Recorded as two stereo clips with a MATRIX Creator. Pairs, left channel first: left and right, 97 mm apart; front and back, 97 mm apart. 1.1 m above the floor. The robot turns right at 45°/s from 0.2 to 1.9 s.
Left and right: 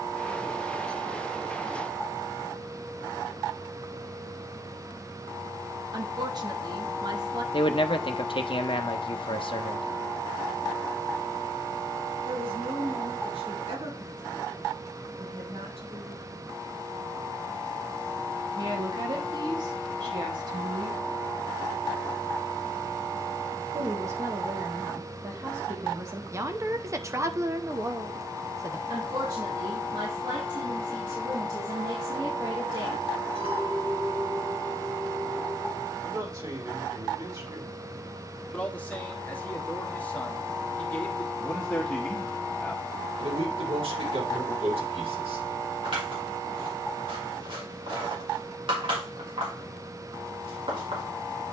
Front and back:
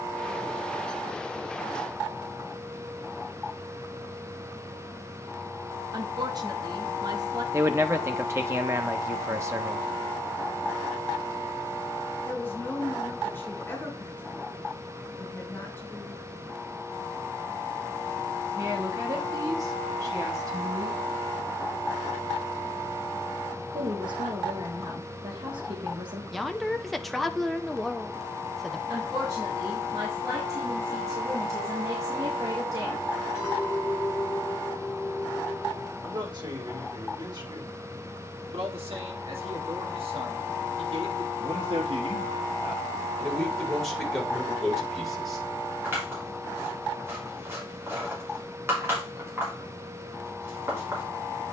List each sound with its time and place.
5.9 s a woman speaking: 135° right, 1.4 m
7.5 s a man speaking: 120° left, 0.8 m
12.2 s a woman speaking: 70° right, 3.5 m
18.6 s a woman speaking: 130° right, 2.5 m
23.7 s a woman speaking: 145° right, 3 m
26.3 s a woman speaking: 90° right, 0.8 m
28.9 s a woman speaking: 130° right, 3.5 m
33.4 s a clink: 95° right, 6.5 m
36.0 s a man speaking: 135° right, 4 m
38.5 s a man speaking: 165° left, 2 m
41.4 s a man speaking: 165° left, 1.9 m
43.2 s a man speaking: 90° right, 4 m
45.8 s scissors: 115° right, 3 m